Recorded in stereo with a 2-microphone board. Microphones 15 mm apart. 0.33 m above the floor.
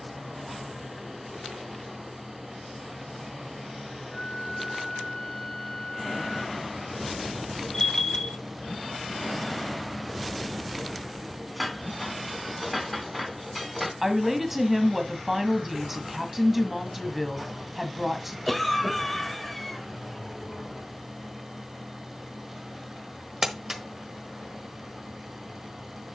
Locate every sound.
4.1 s a flute: 70° left (ahead or behind), 4.5 m
7.7 s a bell: 45° left (ahead or behind), 1.3 m
11.6 s dishes clattering: 10° left (ahead or behind), 2 m
14.0 s a woman speaking: 10° right (ahead or behind), 1.9 m
18.5 s a cough: 15° left (ahead or behind), 1.6 m
23.4 s crumpling: 35° right (ahead or behind), 1.2 m